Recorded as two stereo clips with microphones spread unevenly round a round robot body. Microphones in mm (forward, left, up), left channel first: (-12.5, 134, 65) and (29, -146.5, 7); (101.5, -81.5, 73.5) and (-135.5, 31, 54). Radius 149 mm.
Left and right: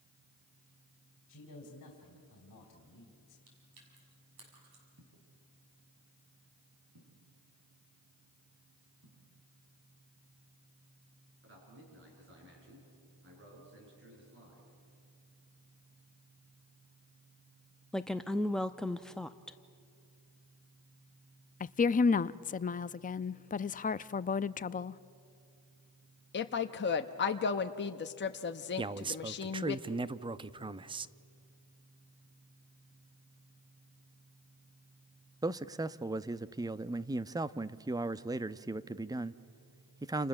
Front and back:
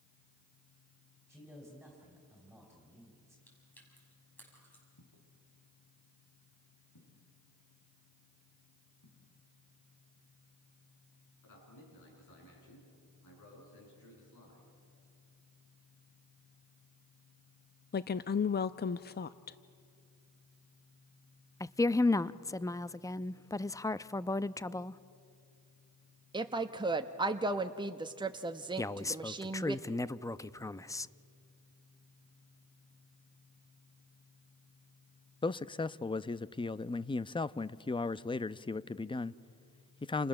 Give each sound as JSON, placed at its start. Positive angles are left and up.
{"t": 1.3, "sound": "a man speaking", "azimuth_deg": 65, "distance_m": 4.0}
{"t": 3.5, "sound": "chewing", "azimuth_deg": -110, "distance_m": 6.0}
{"t": 5.0, "sound": "footsteps", "azimuth_deg": -40, "distance_m": 5.5}
{"t": 11.4, "sound": "a man speaking", "azimuth_deg": -35, "distance_m": 9.5}
{"t": 17.9, "sound": "a woman speaking", "azimuth_deg": -10, "distance_m": 0.5}
{"t": 21.6, "sound": "a woman speaking", "azimuth_deg": 45, "distance_m": 0.5}
{"t": 26.3, "sound": "a woman speaking", "azimuth_deg": 120, "distance_m": 0.9}
{"t": 28.8, "sound": "a man speaking", "azimuth_deg": -100, "distance_m": 0.6}
{"t": 35.4, "sound": "a man speaking", "azimuth_deg": -85, "distance_m": 0.5}